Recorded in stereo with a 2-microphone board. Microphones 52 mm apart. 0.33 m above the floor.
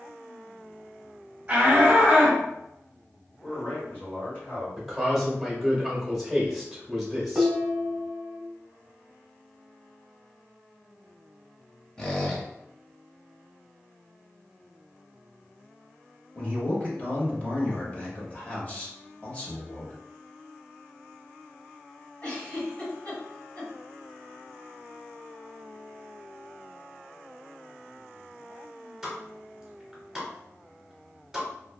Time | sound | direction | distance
1.5 | a shout | 20° right (ahead or behind) | 1.0 m
3.4 | a man speaking | 35° left (ahead or behind) | 1.6 m
4.8 | a man speaking | centre (ahead or behind) | 0.9 m
7.3 | dishes clattering | 10° right (ahead or behind) | 1.1 m
12.0 | a squeak | 15° left (ahead or behind) | 0.7 m
16.4 | a man speaking | 25° left (ahead or behind) | 0.9 m
22.2 | a giggle | 25° left (ahead or behind) | 2.0 m
29.0 | a pop | 5° right (ahead or behind) | 1.2 m